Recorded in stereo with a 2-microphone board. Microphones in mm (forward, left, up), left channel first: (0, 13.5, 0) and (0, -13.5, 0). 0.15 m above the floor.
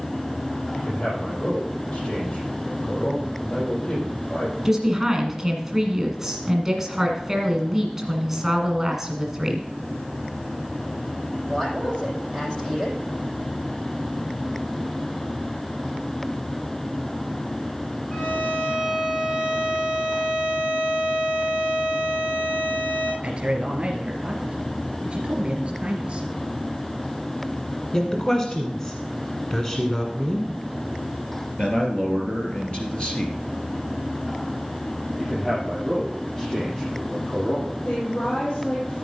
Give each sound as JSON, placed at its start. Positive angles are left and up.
{"t": 0.7, "sound": "a man speaking", "side_deg": 50, "distance_m": 4.5}
{"t": 4.7, "sound": "a woman speaking", "side_deg": -15, "distance_m": 1.5}
{"t": 11.5, "sound": "a woman speaking", "side_deg": 10, "distance_m": 5.5}
{"t": 18.1, "sound": "a violin", "side_deg": 65, "distance_m": 4.5}
{"t": 23.2, "sound": "a man speaking", "side_deg": -35, "distance_m": 2.5}
{"t": 27.9, "sound": "a woman speaking", "side_deg": 20, "distance_m": 1.4}
{"t": 31.6, "sound": "a man speaking", "side_deg": 40, "distance_m": 2.5}
{"t": 35.2, "sound": "a man speaking", "side_deg": 10, "distance_m": 3.0}
{"t": 37.9, "sound": "a woman speaking", "side_deg": 60, "distance_m": 4.5}